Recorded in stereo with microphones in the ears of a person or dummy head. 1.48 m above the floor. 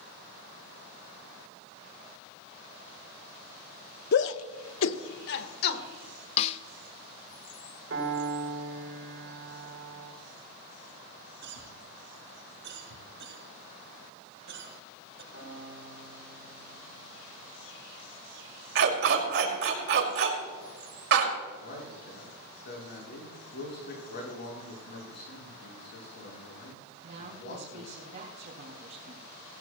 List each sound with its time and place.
4.1 s a shout: 55° left (ahead or behind), 0.7 m; by 5.8 s 50° left (ahead or behind), 1.5 m
6.4 s a snare drum: 30° left (ahead or behind), 0.5 m
7.9 s a piano: 80° right, 3.5 m
11.4 s a cough: 55° right (ahead or behind), 2 m
15.3 s a piano: 80° left, 4.5 m
18.8 s a dog barking: 55° right (ahead or behind), 2 m
21.6 s a man speaking: 60° left (ahead or behind), 6 m
27.0 s a woman speaking: 35° right (ahead or behind), 2.5 m